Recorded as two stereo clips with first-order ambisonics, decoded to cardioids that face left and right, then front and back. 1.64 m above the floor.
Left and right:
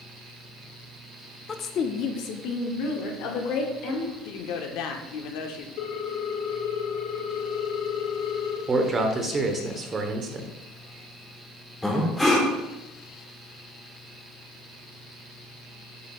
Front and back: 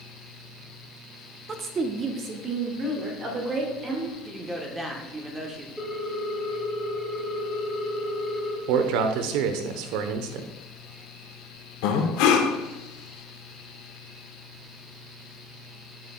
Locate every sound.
1.5 s a woman speaking: 135° left, 0.6 m; by 4.2 s 115° left, 2.5 m
4.2 s a woman speaking: 100° left, 1.2 m
5.8 s a ringtone: 90° left, 1.5 m
8.7 s a man speaking: 160° right, 0.9 m
11.8 s breathing: 5° left, 1.2 m